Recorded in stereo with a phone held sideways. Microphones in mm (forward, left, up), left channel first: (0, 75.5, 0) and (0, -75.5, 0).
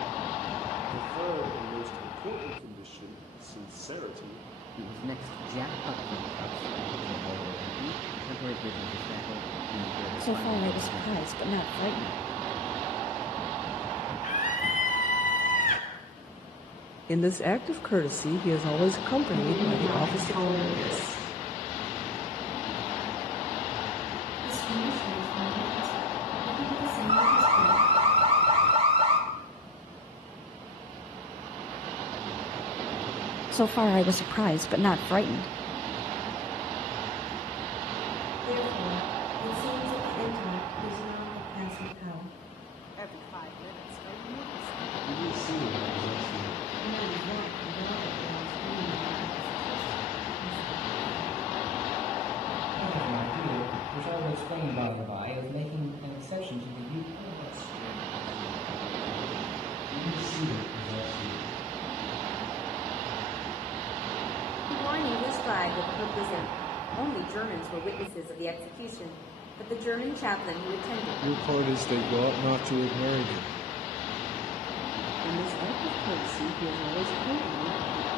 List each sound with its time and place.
0.9 s a man speaking: 40° right (ahead or behind), 2.5 m
4.8 s a man speaking: 25° right (ahead or behind), 1.9 m
10.2 s a woman speaking: 65° left (ahead or behind), 1.1 m
14.2 s a scream: 60° left (ahead or behind), 1.8 m
17.1 s a woman speaking: 15° left (ahead or behind), 1.1 m
19.3 s a woman speaking: 15° right (ahead or behind), 9 m
24.4 s a woman speaking: 25° right (ahead or behind), 8.5 m
27.1 s an alarm: 40° right (ahead or behind), 3.5 m
33.5 s a woman speaking: 10° left (ahead or behind), 0.6 m
38.4 s a woman speaking: 75° right (ahead or behind), 6 m
43.0 s a woman speaking: 25° left (ahead or behind), 2.5 m
45.1 s a man speaking: 60° left (ahead or behind), 3 m
46.8 s a woman speaking: 85° left, 5.5 m
52.8 s a man speaking: 50° right (ahead or behind), 6 m
57.1 s a man speaking: 75° right (ahead or behind), 8 m
59.9 s a man speaking: 15° right (ahead or behind), 8.5 m
64.7 s a woman speaking: 15° left (ahead or behind), 3 m
71.2 s a man speaking: 60° right (ahead or behind), 1.3 m
75.2 s a woman speaking: 45° right (ahead or behind), 2 m